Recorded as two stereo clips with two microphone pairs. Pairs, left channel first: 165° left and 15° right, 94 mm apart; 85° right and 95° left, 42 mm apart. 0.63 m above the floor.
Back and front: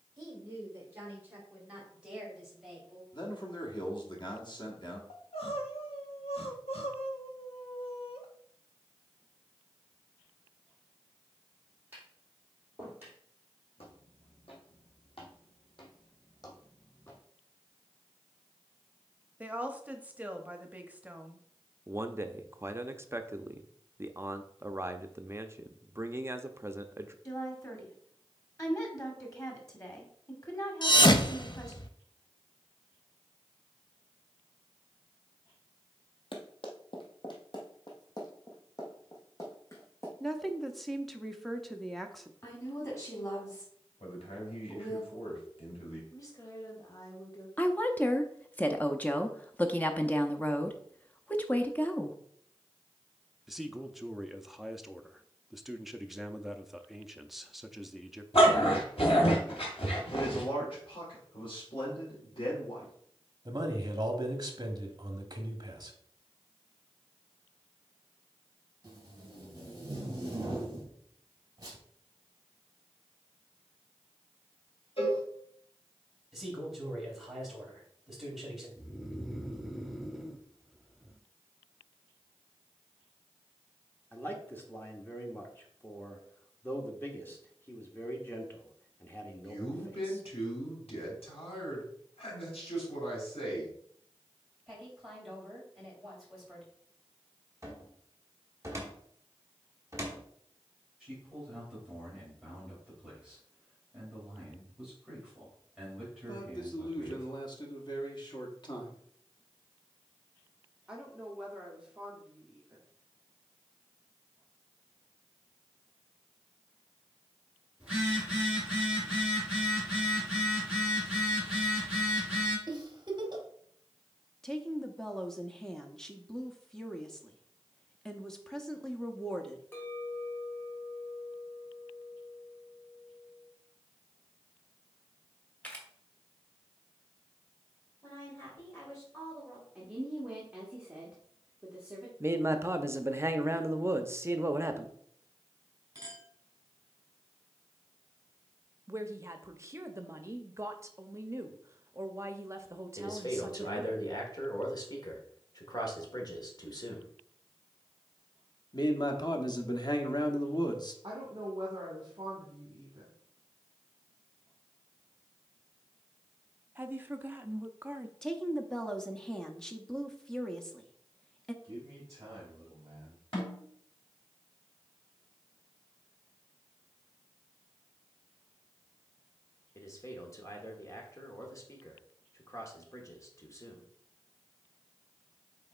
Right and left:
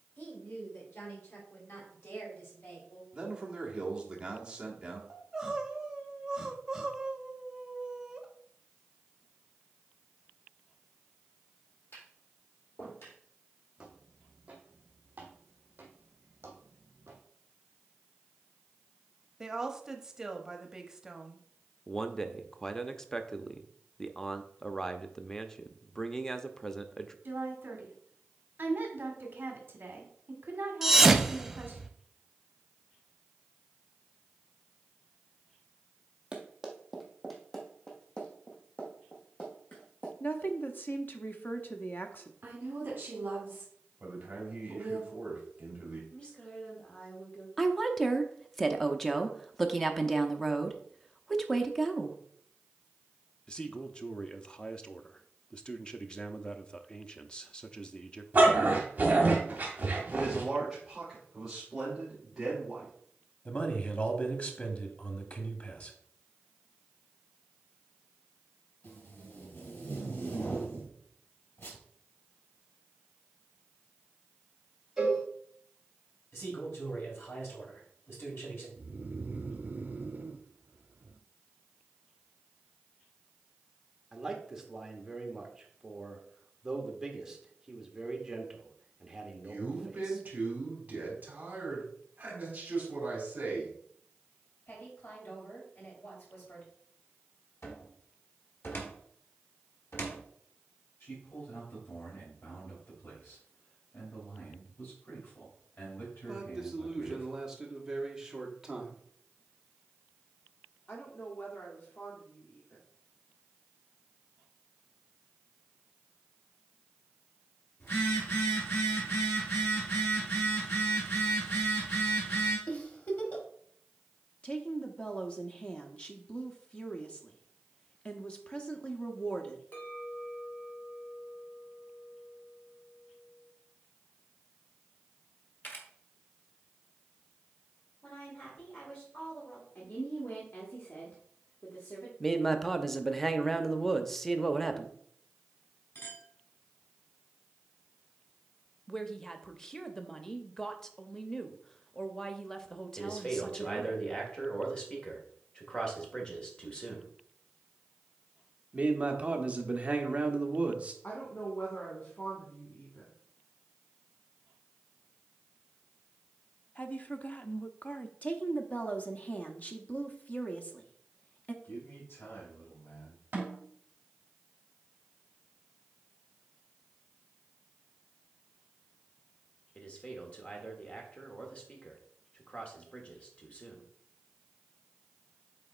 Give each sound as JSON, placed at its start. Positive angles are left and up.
{"t": 0.2, "sound": "a woman speaking", "azimuth_deg": -60, "distance_m": 2.5}
{"t": 3.1, "sound": "a man speaking", "azimuth_deg": 160, "distance_m": 1.5}
{"t": 5.1, "sound": "crying", "azimuth_deg": 175, "distance_m": 1.1}
{"t": 11.9, "sound": "tapping", "azimuth_deg": -85, "distance_m": 4.0}
{"t": 13.8, "sound": "footsteps", "azimuth_deg": 165, "distance_m": 2.5}
{"t": 19.4, "sound": "a woman speaking", "azimuth_deg": 45, "distance_m": 0.8}
{"t": 21.9, "sound": "a man speaking", "azimuth_deg": -10, "distance_m": 0.5}
{"t": 27.2, "sound": "a woman speaking", "azimuth_deg": 115, "distance_m": 2.0}
{"t": 30.8, "sound": "a thud", "azimuth_deg": 180, "distance_m": 0.6}
{"t": 36.3, "sound": "running footsteps", "azimuth_deg": 165, "distance_m": 1.4}
{"t": 40.2, "sound": "a woman speaking", "azimuth_deg": -110, "distance_m": 0.8}
{"t": 42.4, "sound": "a woman speaking", "azimuth_deg": 115, "distance_m": 2.0}
{"t": 44.0, "sound": "a man speaking", "azimuth_deg": 155, "distance_m": 3.0}
{"t": 46.1, "sound": "a woman speaking", "azimuth_deg": -145, "distance_m": 1.5}
{"t": 47.6, "sound": "a woman speaking", "azimuth_deg": -170, "distance_m": 0.6}
{"t": 53.5, "sound": "a man speaking", "azimuth_deg": -105, "distance_m": 0.5}
{"t": 58.3, "sound": "a dog barking", "azimuth_deg": 150, "distance_m": 1.9}
{"t": 60.1, "sound": "a man speaking", "azimuth_deg": 180, "distance_m": 2.5}
{"t": 63.5, "sound": "a man speaking", "azimuth_deg": -40, "distance_m": 1.3}
{"t": 68.8, "sound": "tape being pulled", "azimuth_deg": -65, "distance_m": 2.5}
{"t": 75.0, "sound": "a cowbell", "azimuth_deg": 175, "distance_m": 3.5}
{"t": 76.3, "sound": "a man speaking", "azimuth_deg": -100, "distance_m": 3.0}
{"t": 78.8, "sound": "snoring", "azimuth_deg": 80, "distance_m": 0.5}
{"t": 84.1, "sound": "a man speaking", "azimuth_deg": 155, "distance_m": 1.2}
{"t": 89.4, "sound": "a man speaking", "azimuth_deg": 150, "distance_m": 4.0}
{"t": 94.7, "sound": "a woman speaking", "azimuth_deg": -100, "distance_m": 4.0}
{"t": 97.6, "sound": "a cupboard door", "azimuth_deg": -70, "distance_m": 1.3}
{"t": 101.0, "sound": "a man speaking", "azimuth_deg": -100, "distance_m": 3.0}
{"t": 106.3, "sound": "a man speaking", "azimuth_deg": 170, "distance_m": 1.6}
{"t": 110.9, "sound": "a woman speaking", "azimuth_deg": -95, "distance_m": 1.9}
{"t": 117.8, "sound": "a phone buzzing", "azimuth_deg": -95, "distance_m": 4.5}
{"t": 122.7, "sound": "a giggle", "azimuth_deg": -45, "distance_m": 1.3}
{"t": 124.4, "sound": "a woman speaking", "azimuth_deg": -120, "distance_m": 0.8}
{"t": 129.7, "sound": "a clink", "azimuth_deg": -125, "distance_m": 1.7}
{"t": 135.6, "sound": "a camera shutter", "azimuth_deg": -120, "distance_m": 1.3}
{"t": 138.0, "sound": "a woman speaking", "azimuth_deg": -125, "distance_m": 2.5}
{"t": 139.8, "sound": "a woman speaking", "azimuth_deg": -90, "distance_m": 1.3}
{"t": 142.2, "sound": "a man speaking", "azimuth_deg": 5, "distance_m": 0.6}
{"t": 145.9, "sound": "a clink", "azimuth_deg": -70, "distance_m": 3.0}
{"t": 148.9, "sound": "a woman speaking", "azimuth_deg": -10, "distance_m": 0.7}
{"t": 153.0, "sound": "a man speaking", "azimuth_deg": -150, "distance_m": 1.7}
{"t": 158.7, "sound": "a man speaking", "azimuth_deg": 140, "distance_m": 1.1}
{"t": 161.0, "sound": "a woman speaking", "azimuth_deg": -50, "distance_m": 1.7}
{"t": 166.8, "sound": "a woman speaking", "azimuth_deg": -70, "distance_m": 0.6}
{"t": 168.2, "sound": "a woman speaking", "azimuth_deg": -115, "distance_m": 0.8}
{"t": 171.6, "sound": "a man speaking", "azimuth_deg": -70, "distance_m": 3.5}
{"t": 173.3, "sound": "a snare drum", "azimuth_deg": 140, "distance_m": 3.5}
{"t": 179.8, "sound": "a man speaking", "azimuth_deg": -140, "distance_m": 1.4}